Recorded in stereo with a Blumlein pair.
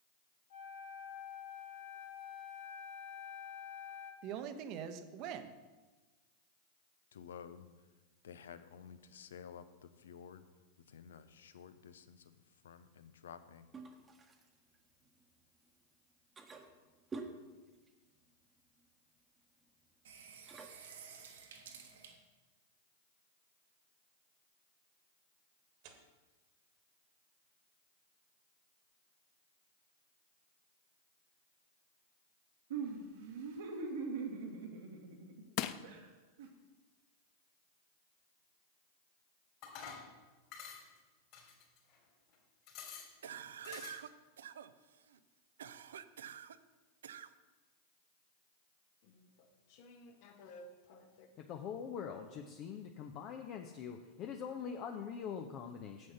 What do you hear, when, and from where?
0.5 s a flute: 55° left, 2.0 m
4.2 s a woman speaking: 40° right, 1.0 m
7.1 s a man speaking: 65° left, 0.7 m
13.7 s a toilet flushing: 20° right, 1.2 m
20.1 s a running tap: 60° right, 1.3 m
25.8 s tearing paper: 45° right, 1.5 m
32.7 s laughter: 65° right, 1.3 m
35.6 s crushing: 40° left, 0.5 m
39.6 s dishes clattering: 40° left, 3 m
43.2 s a cough: 60° right, 0.6 m
49.0 s chewing: 50° left, 1.3 m
51.4 s a man speaking: 40° left, 0.8 m